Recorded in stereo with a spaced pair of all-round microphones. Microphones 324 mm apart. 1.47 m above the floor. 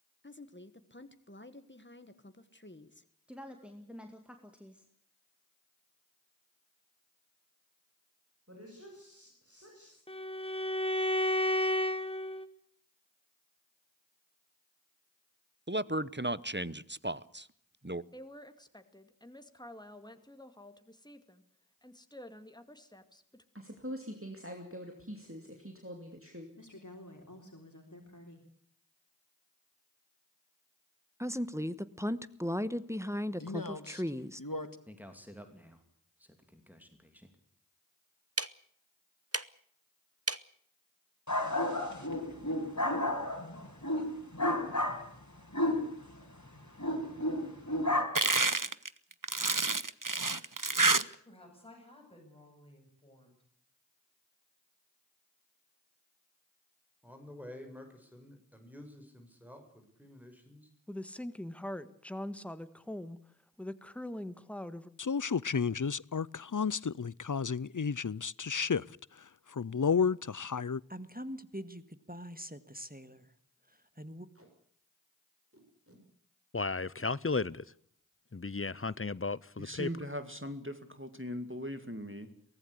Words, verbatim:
Presently, the punt glided behind a clump of trees, developing the mental faculties. But it's just such... The leopard cannot change its spots, nor... They were expected, and Miss Carlyle went through the hall to receive them, and stood on the upper steps between... I suppose he thinks I would go to pieces if he told me the truth. Mister Galloway also was of their party. Presently, the punt glided behind a clump of trees. You are t- I think I'll sit up now, said the concussion patient. Perhaps I have been wrongly informed. On the way, Murchison amuses himself with premonitions. With a sinking heart, John saw the comb with a curling cloud of... Social changes are constantly causing agents to shift from lower to higher. I'm come to bid you goodbye, said the sailor. And w- Why, I have calculated it, and began hunting about for the you paper. You seem to have some difficulty in believing me.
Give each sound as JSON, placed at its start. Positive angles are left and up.
{"t": 0.2, "sound": "a woman speaking", "side_deg": 35, "distance_m": 1.6}
{"t": 3.3, "sound": "a woman speaking", "side_deg": -5, "distance_m": 2.0}
{"t": 8.5, "sound": "a woman speaking", "side_deg": -45, "distance_m": 7.5}
{"t": 10.1, "sound": "a violin", "side_deg": 15, "distance_m": 1.4}
{"t": 15.7, "sound": "a man speaking", "side_deg": -35, "distance_m": 0.8}
{"t": 18.1, "sound": "a woman speaking", "side_deg": 10, "distance_m": 2.0}
{"t": 23.6, "sound": "a woman speaking", "side_deg": -40, "distance_m": 3.0}
{"t": 26.6, "sound": "a woman speaking", "side_deg": 65, "distance_m": 4.0}
{"t": 31.2, "sound": "a woman speaking", "side_deg": -10, "distance_m": 1.0}
{"t": 33.4, "sound": "a man speaking", "side_deg": 85, "distance_m": 2.0}
{"t": 34.9, "sound": "a man speaking", "side_deg": -5, "distance_m": 3.0}
{"t": 38.4, "sound": "ticking", "side_deg": -45, "distance_m": 0.8}
{"t": 41.3, "sound": "a dog barking", "side_deg": 60, "distance_m": 4.0}
{"t": 48.1, "sound": "crushing", "side_deg": -75, "distance_m": 0.8}
{"t": 51.2, "sound": "a woman speaking", "side_deg": 15, "distance_m": 8.5}
{"t": 57.0, "sound": "a man speaking", "side_deg": -5, "distance_m": 6.0}
{"t": 60.9, "sound": "a woman speaking", "side_deg": 5, "distance_m": 1.5}
{"t": 65.0, "sound": "a man speaking", "side_deg": 65, "distance_m": 0.5}
{"t": 70.9, "sound": "a woman speaking", "side_deg": -25, "distance_m": 1.6}
{"t": 74.3, "sound": "tape being pulled", "side_deg": -45, "distance_m": 6.0}
{"t": 76.5, "sound": "a man speaking", "side_deg": 40, "distance_m": 0.6}
{"t": 79.6, "sound": "a man speaking", "side_deg": -40, "distance_m": 2.5}